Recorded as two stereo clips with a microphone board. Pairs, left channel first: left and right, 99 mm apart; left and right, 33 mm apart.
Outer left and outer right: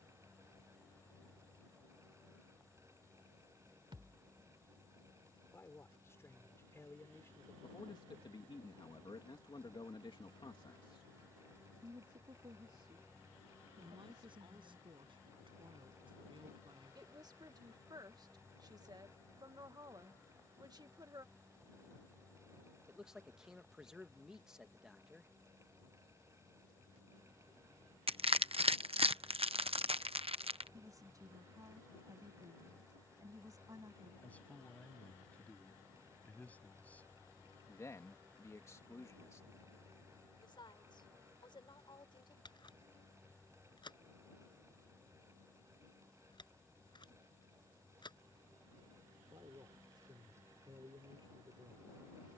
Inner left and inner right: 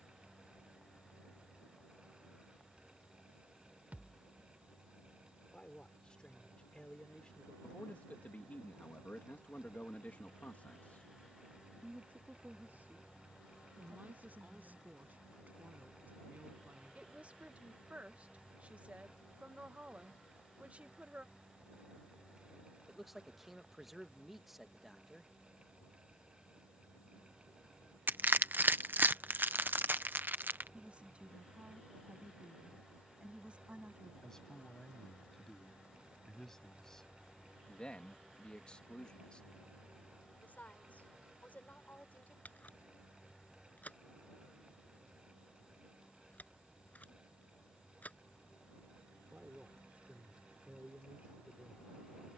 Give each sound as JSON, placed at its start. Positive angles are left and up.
{"t": 3.9, "sound": "a thud", "side_deg": -55}
{"t": 5.5, "sound": "a man speaking", "side_deg": 25}
{"t": 7.6, "sound": "a man speaking", "side_deg": 55}
{"t": 11.8, "sound": "a woman speaking", "side_deg": -70}
{"t": 13.8, "sound": "a woman speaking", "side_deg": -55}
{"t": 16.9, "sound": "a woman speaking", "side_deg": -40}
{"t": 22.9, "sound": "a man speaking", "side_deg": -5}
{"t": 28.1, "sound": "crushing", "side_deg": -75}
{"t": 30.7, "sound": "a woman speaking", "side_deg": -35}
{"t": 34.2, "sound": "a man speaking", "side_deg": 15}
{"t": 37.7, "sound": "a man speaking", "side_deg": 30}
{"t": 40.4, "sound": "a woman speaking", "side_deg": 50}
{"t": 42.5, "sound": "a camera shutter", "side_deg": 50}
{"t": 49.3, "sound": "a man speaking", "side_deg": -45}